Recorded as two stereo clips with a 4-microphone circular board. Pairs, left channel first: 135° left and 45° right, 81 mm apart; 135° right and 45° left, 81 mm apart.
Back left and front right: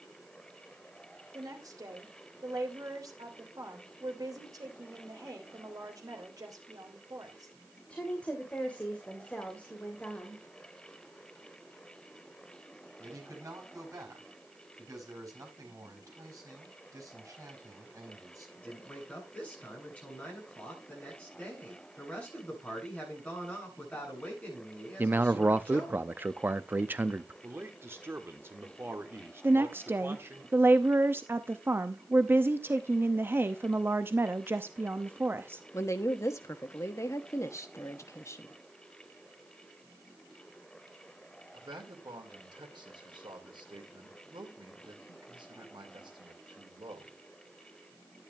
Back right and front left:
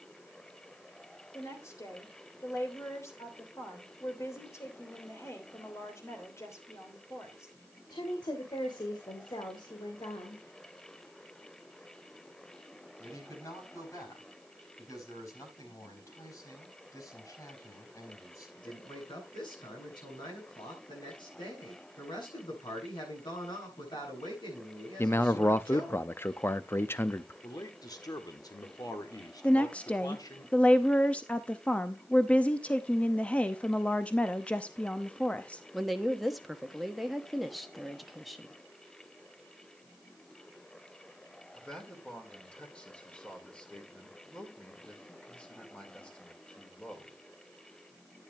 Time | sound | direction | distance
1.3 | a woman speaking | 85° right | 3 m
7.9 | a woman speaking | 150° right | 2.5 m
13.0 | a man speaking | 95° right | 6 m
18.6 | a man speaking | 150° right | 8.5 m
25.0 | a man speaking | 95° right | 0.6 m
27.4 | a man speaking | 105° right | 1.7 m
29.4 | a woman speaking | 75° right | 0.7 m
35.7 | a woman speaking | 135° left | 1.1 m
41.5 | a man speaking | 60° right | 2.5 m